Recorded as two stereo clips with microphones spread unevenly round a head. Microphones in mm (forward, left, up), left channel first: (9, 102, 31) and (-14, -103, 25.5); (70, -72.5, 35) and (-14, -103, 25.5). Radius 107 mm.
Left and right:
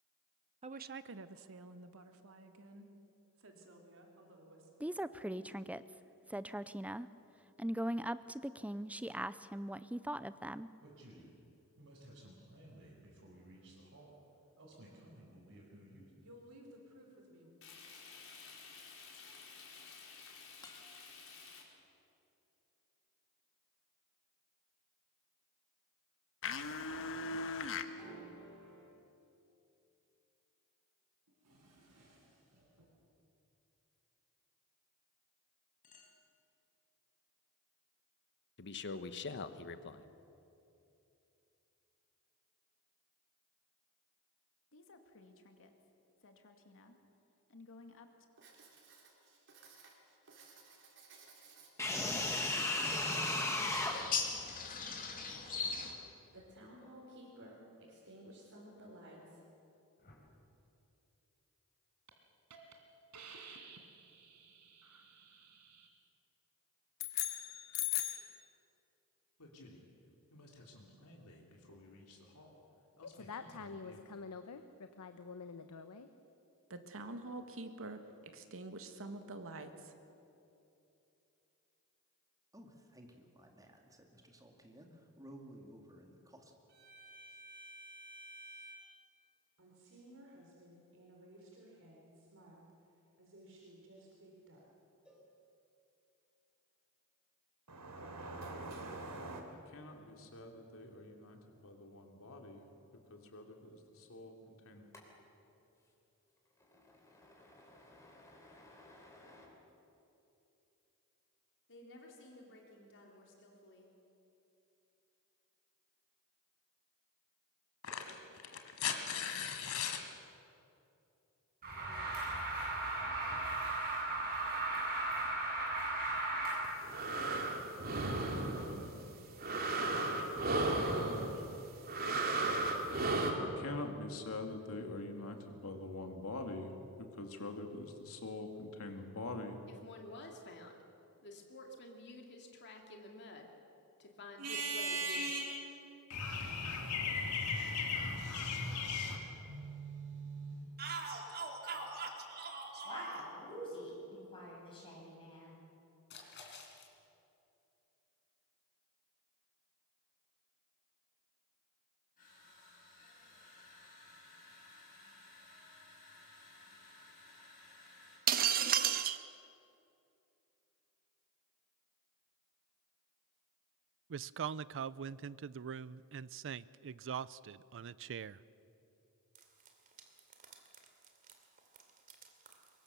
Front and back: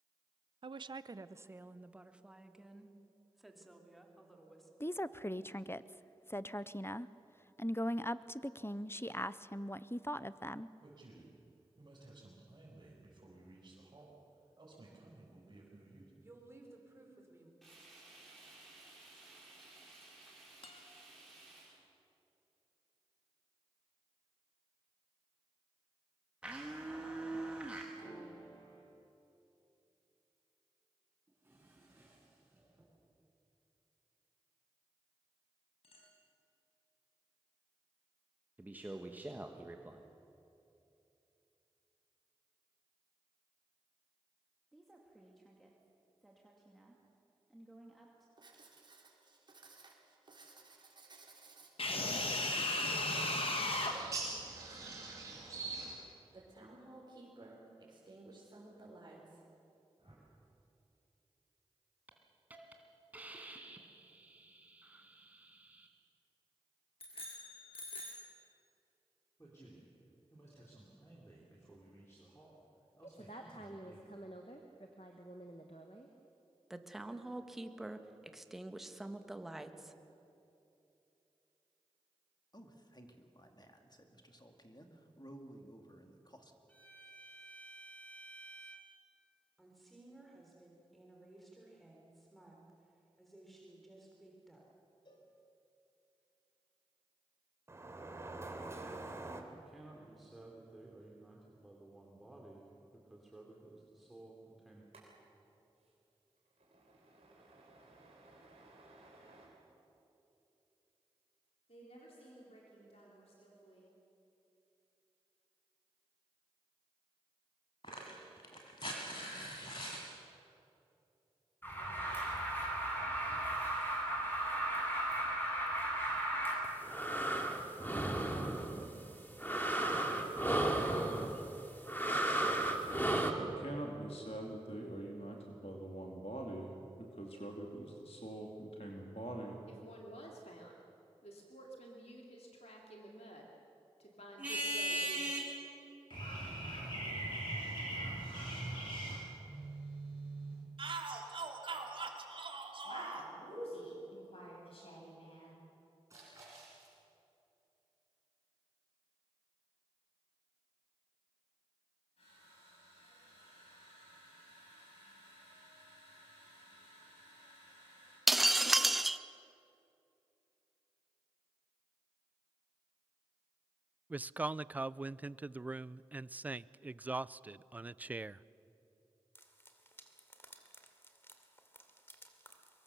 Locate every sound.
0.6 s a woman speaking: 155° right, 0.8 m; by 4.7 s 65° right, 4.5 m
4.8 s a woman speaking: 25° right, 0.5 m
10.8 s a man speaking: 120° right, 5 m
16.2 s a woman speaking: 100° right, 5 m
17.6 s frying: 110° left, 4.5 m
20.6 s a guitar: 10° left, 2 m
26.4 s a blender: 115° left, 1.2 m
27.9 s a piano: 10° right, 8 m
31.3 s a drawer: 90° right, 9 m
35.8 s a clink: 30° left, 4.5 m
38.6 s a man speaking: 120° left, 1.1 m
44.7 s a woman speaking: 110° left, 2.5 m
48.4 s writing: 130° right, 4 m
51.8 s a scream: 5° left, 1.1 m
53.7 s a bird: 135° left, 2.5 m
56.3 s a woman speaking: 115° right, 5 m
60.0 s a whoosh: 130° left, 5 m
62.1 s a hiss: 85° right, 2.5 m
67.0 s a bicycle bell: 80° left, 2 m
69.4 s a man speaking: 95° left, 3.5 m
73.0 s a woman speaking: 75° left, 1.0 m
76.7 s a woman speaking: 75° right, 1.8 m
82.5 s a man speaking: 20° right, 2.5 m
86.7 s a violin: 50° right, 4.5 m
89.6 s a woman speaking: 70° right, 3.5 m
95.0 s a cowbell: 10° right, 4.5 m
97.7 s a sliding door: 100° right, 2.5 m
99.5 s a man speaking: 110° left, 3 m
104.9 s boiling: 160° left, 3.5 m
111.7 s a woman speaking: 50° left, 3.5 m
117.8 s tearing paper: 70° left, 2.0 m
121.6 s an alarm: 45° right, 9 m
126.6 s breathing: 50° right, 2.5 m
133.4 s a man speaking: 60° left, 2.5 m
139.7 s a woman speaking: 45° left, 2 m
144.4 s a car horn: 85° right, 8 m
146.1 s a bird: 80° left, 3 m
149.3 s a phone buzzing: 85° right, 9.5 m
150.8 s a shout: 140° right, 3.5 m
152.8 s a woman speaking: 15° left, 9 m
156.1 s a splash: 120° left, 3.5 m
162.2 s crushing: 30° left, 8 m
168.3 s breaking glass: 65° right, 0.6 m
174.1 s a man speaking: 90° right, 0.5 m
179.3 s frying: 40° right, 2.5 m